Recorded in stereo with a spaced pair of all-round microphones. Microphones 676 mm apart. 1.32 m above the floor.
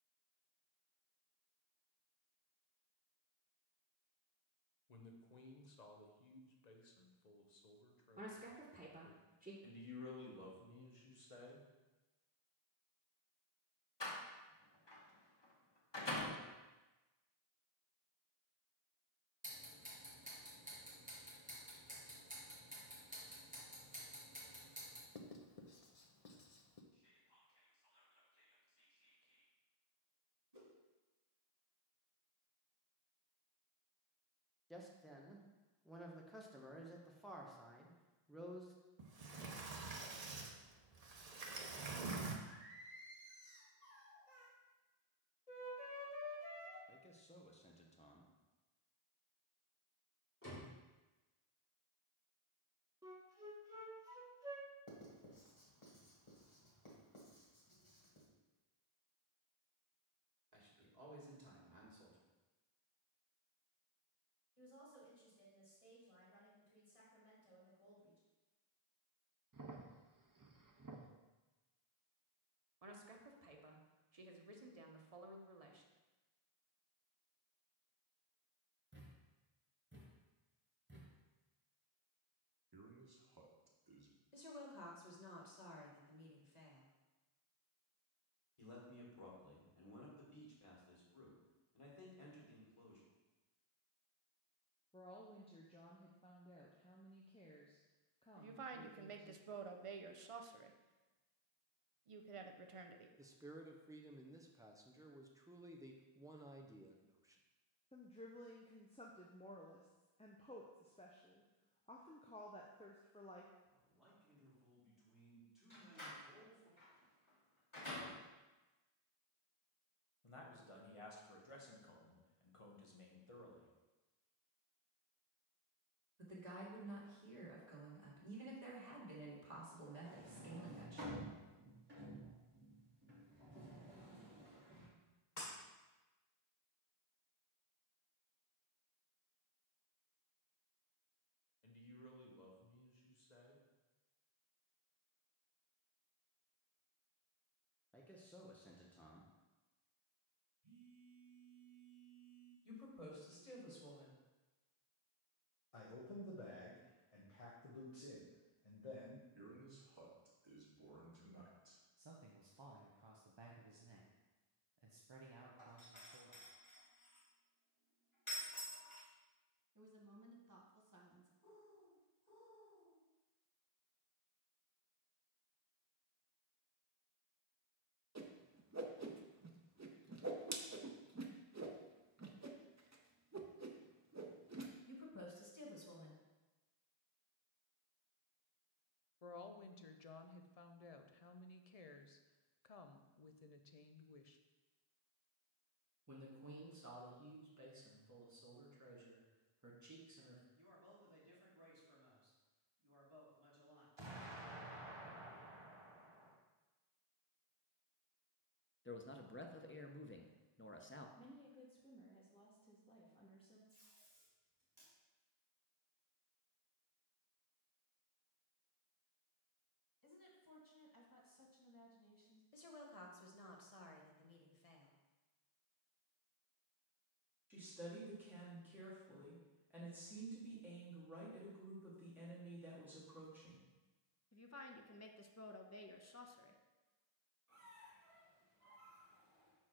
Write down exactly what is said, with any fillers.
When the queen saw the huge basin full of silver On a scrap of trays. paper, she And do you really love me, as you say? Just then, one of the customers at the far side rose I guess so, assented Tom. I should be always in time. I'm a soldier. He was also interested in the stage line running between Sacramento and the gold region. On a scrap of paper, she has written down the following relation. Uranus Hut is... Mister Wilcox was not sorry that the meeting failed. He left me abruptly and went up the beach past this group, and I think entered the enclosure. For all winter, John had found out how many cares come. If you find you can make this boat obey your sorcery, you could have it returned to you. The spirit of freedom in this passenger was truly the one idea notion. Some driveling, consumptive moralists, and poets especially, often call that thirst for life a like interval between two men full. When that was done, he asked for a dressing comb and combed his mane thoroughly. But the guide would not hear of going up, even if there had been any possible method of scaling that ship. And do you really love me, as you say? I guess so, assented Tom. You propose to steal this woman. I opened the bag and packed the boots in, and then... Uranus Hut is born tonight. Something was falling across the back of his neck and spreading out across his shoulder. There was a moment of thoughtful silence. For all winter, John had found out how many cares come with an attained wish. When the queen saw the huge basin full of silver treasure, her cheeks and her... You are both of a different race from us. You are both much alike. There was not a breath of air moving, nor a sound. Many a good swimmer has lost his life under such... Fortunate I've got such an imagination. Mister Wilcox was not sorry that the meeting failed. She studied the cannon carefully, and it seemed to be aimed right at a group of the enemy that was approaching. If you find you can make this boat obey your sorcery,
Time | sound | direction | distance
4.9 | a man speaking | 75° left (ahead or behind) | 1.0 m
8.2 | a woman speaking | 10° right (ahead or behind) | 0.9 m
9.6 | a man speaking | 50° left (ahead or behind) | 1.4 m
14.0 | a door slam | 40° left (ahead or behind) | 1.1 m
19.4 | ticking | 10° right (ahead or behind) | 2.5 m
25.1 | writing | 60° left (ahead or behind) | 0.8 m
26.9 | whispering | 35° left (ahead or behind) | 1.4 m
30.5 | a whoosh | 70° right (ahead or behind) | 2.0 m
34.7 | a man speaking | centre (ahead or behind) | 1.1 m
39.0 | a sliding door | 65° right (ahead or behind) | 0.9 m
42.5 | singing | 70° left (ahead or behind) | 1.9 m
45.5 | a flute | 60° left (ahead or behind) | 1.8 m
46.9 | a man speaking | 10° left (ahead or behind) | 0.9 m
50.4 | a door slam | 20° left (ahead or behind) | 3 m
53.0 | a flute | 5° right (ahead or behind) | 0.9 m
54.9 | writing | 45° left (ahead or behind) | 1.5 m
60.5 | a man speaking | 80° right | 2.0 m
64.6 | a woman speaking | 50° left (ahead or behind) | 2.5 m
69.5 | a crack | 30° right (ahead or behind) | 0.7 m
72.8 | a woman speaking | 60° right (ahead or behind) | 1.0 m
78.9 | a thud | 15° right (ahead or behind) | 1.2 m
82.7 | a man speaking | 35° right (ahead or behind) | 0.9 m
84.3 | a woman speaking | 75° left (ahead or behind) | 1.5 m
88.6 | a man speaking | 50° left (ahead or behind) | 1.8 m
94.9 | a woman speaking | 10° left (ahead or behind) | 0.6 m
98.4 | a woman speaking | 55° right (ahead or behind) | 0.6 m
103.2 | a man speaking | 5° right (ahead or behind) | 0.7 m
107.9 | a woman speaking | 10° left (ahead or behind) | 0.5 m
113.6 | a man speaking | centre (ahead or behind) | 3 m
115.7 | a door slam | 45° left (ahead or behind) | 2.5 m
120.2 | a man speaking | 50° left (ahead or behind) | 1.2 m
126.2 | a woman speaking | 80° right | 2.0 m
130.0 | a sliding door | 15° right (ahead or behind) | 3 m
135.4 | breaking glass | 65° left (ahead or behind) | 2 m
141.6 | a man speaking | 85° left | 1.4 m
147.9 | a man speaking | 5° left (ahead or behind) | 0.8 m
150.6 | a phone buzzing | 55° right (ahead or behind) | 1.3 m
152.7 | a woman speaking | 60° left (ahead or behind) | 1.9 m
155.7 | a man speaking | 60° left (ahead or behind) | 1.1 m
159.3 | a man speaking | 40° right (ahead or behind) | 2.0 m
162.0 | a man speaking | 40° right (ahead or behind) | 0.7 m
165.6 | a doorbell | 45° left (ahead or behind) | 2.5 m
169.8 | a woman speaking | 25° right (ahead or behind) | 1.2 m
171.4 | a bird | 10° left (ahead or behind) | 3 m
178.2 | a whoosh | 25° right (ahead or behind) | 0.6 m
184.9 | a woman speaking | 25° left (ahead or behind) | 1.3 m
189.2 | a woman speaking | 65° left (ahead or behind) | 0.7 m
196.1 | a man speaking | 25° right (ahead or behind) | 1.4 m
200.6 | a man speaking | 40° right (ahead or behind) | 2 m
204.0 | an explosion | 45° right (ahead or behind) | 1.4 m
208.8 | a man speaking | 20° left (ahead or behind) | 0.6 m
211.2 | a woman speaking | 10° left (ahead or behind) | 1.6 m
213.7 | tape being pulled | 20° right (ahead or behind) | 3.5 m
220.0 | a woman speaking | 30° left (ahead or behind) | 1.5 m
222.5 | a woman speaking | 60° left (ahead or behind) | 1.1 m
227.5 | a woman speaking | 5° right (ahead or behind) | 2.5 m
234.3 | a woman speaking | 25° left (ahead or behind) | 0.6 m
237.5 | a squeak | 25° right (ahead or behind) | 2.5 m